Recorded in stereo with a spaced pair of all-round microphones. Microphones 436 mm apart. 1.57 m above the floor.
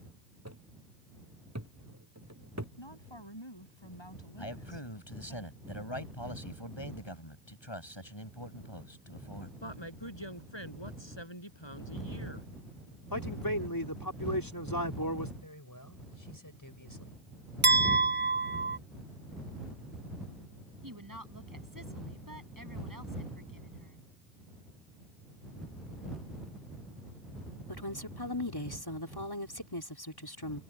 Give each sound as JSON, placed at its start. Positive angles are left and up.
{"t": 0.5, "sound": "footsteps", "side_deg": -35}
{"t": 2.8, "sound": "a woman speaking", "side_deg": 85}
{"t": 4.4, "sound": "a man speaking", "side_deg": 85}
{"t": 9.6, "sound": "a woman speaking", "side_deg": 80}
{"t": 13.1, "sound": "a man speaking", "side_deg": 50}
{"t": 15.4, "sound": "a man speaking", "side_deg": 45}
{"t": 17.6, "sound": "a clink", "side_deg": -25}
{"t": 20.8, "sound": "a woman speaking", "side_deg": -50}
{"t": 27.7, "sound": "a woman speaking", "side_deg": 60}